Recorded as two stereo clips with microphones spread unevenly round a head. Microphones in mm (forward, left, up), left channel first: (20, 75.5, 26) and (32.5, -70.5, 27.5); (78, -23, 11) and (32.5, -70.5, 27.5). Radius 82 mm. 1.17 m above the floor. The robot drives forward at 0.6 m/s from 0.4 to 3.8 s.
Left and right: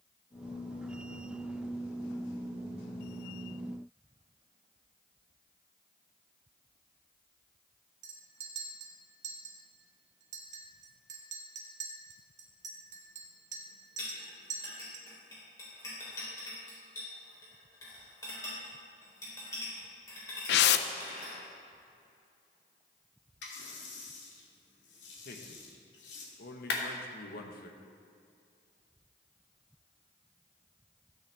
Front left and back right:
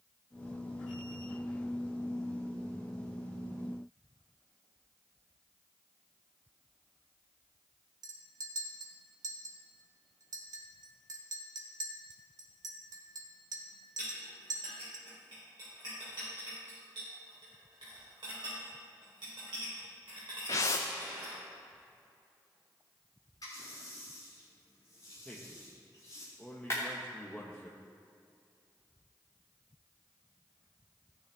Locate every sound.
8.0 s a clink: 135° right, 1.3 m
14.0 s a clink: 165° left, 3.5 m
20.5 s a whoosh: 105° left, 0.5 m
23.4 s a running tap: 115° left, 1.9 m
25.2 s a man speaking: 120° left, 1.2 m
26.7 s a clap: 110° left, 1.5 m